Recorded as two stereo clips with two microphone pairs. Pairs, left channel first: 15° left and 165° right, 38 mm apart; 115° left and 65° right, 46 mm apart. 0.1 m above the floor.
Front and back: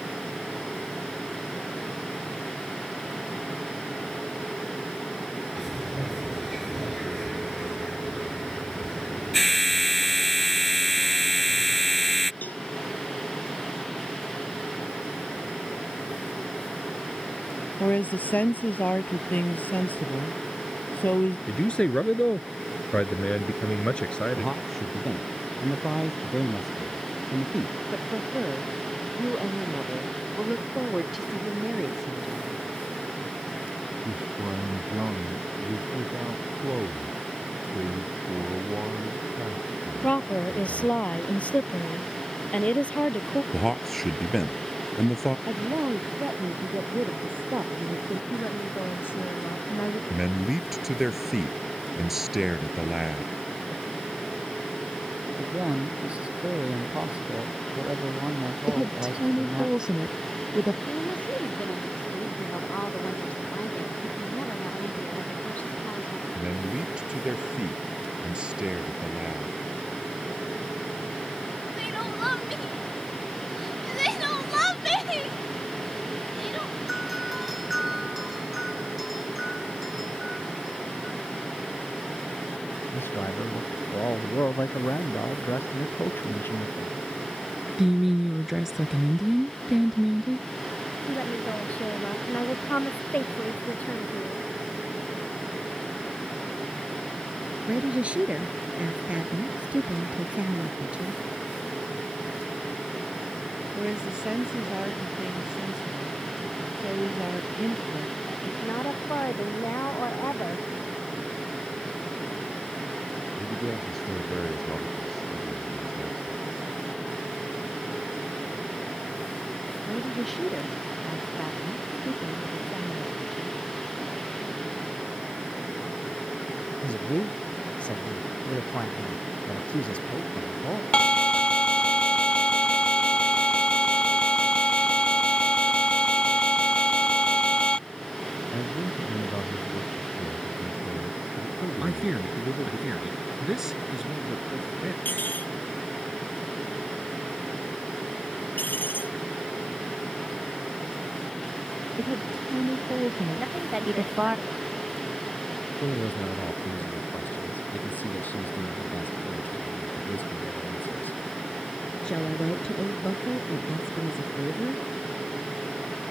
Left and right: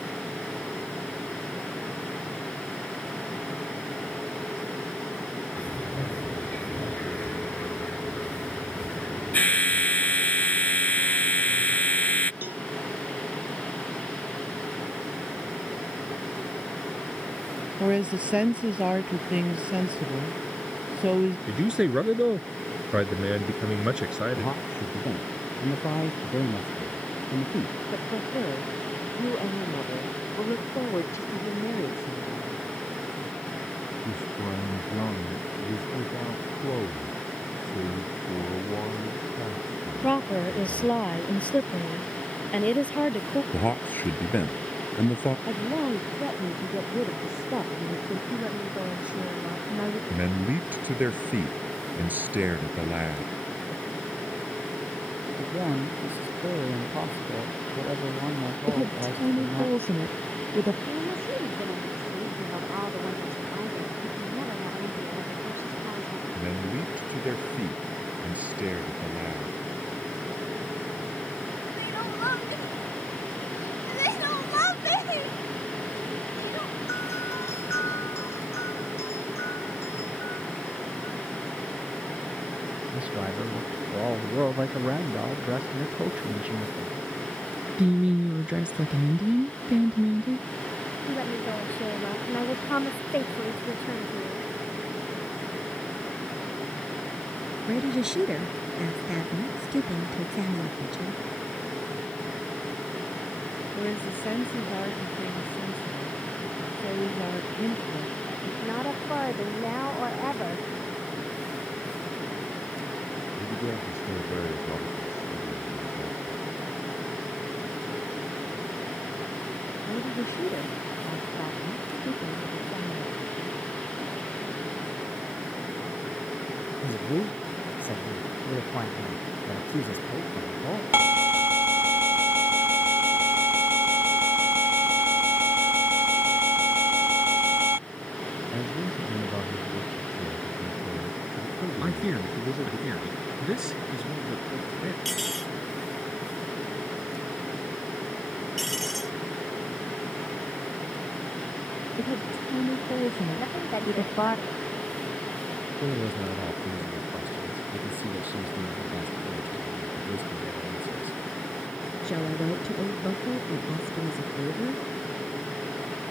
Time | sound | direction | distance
5.6 | a bell | 100° left | ?
12.4 | a cowbell | 20° right | ?
17.8 | a woman speaking | 10° right | ?
21.5 | a man speaking | 20° right | ?
24.4 | a man speaking | 100° left | ?
27.9 | a woman speaking | 105° left | ?
34.0 | a man speaking | 140° left | ?
40.0 | a woman speaking | 60° left | ?
43.5 | a man speaking | 95° left | ?
45.5 | a woman speaking | 140° right | ?
48.3 | a woman speaking | 5° right | ?
50.1 | a man speaking | 85° right | ?
55.4 | a man speaking | 110° right | ?
58.7 | a woman speaking | 95° right | ?
60.9 | a woman speaking | 35° right | ?
66.3 | a man speaking | 110° right | ?
71.8 | crying | 100° left | ?
76.9 | a doorbell | 110° left | ?
82.9 | a man speaking | 5° right | ?
87.8 | a woman speaking | 95° right | ?
91.1 | a woman speaking | 65° left | ?
97.7 | a woman speaking | 135° right | ?
103.8 | a woman speaking | 135° left | ?
108.6 | a woman speaking | 30° left | ?
113.4 | a man speaking | 95° left | ?
119.9 | a woman speaking | 105° left | ?
126.8 | a man speaking | 70° left | ?
130.9 | an alarm | 40° right | ?
138.5 | a man speaking | 20° left | ?
141.8 | a man speaking | 110° right | ?
145.1 | cutlery clinking | 25° left | ?
152.0 | a woman speaking | 130° left | ?
153.4 | a woman speaking | 115° left | ?
155.8 | a man speaking | 20° right | ?
162.0 | a woman speaking | 50° left | ?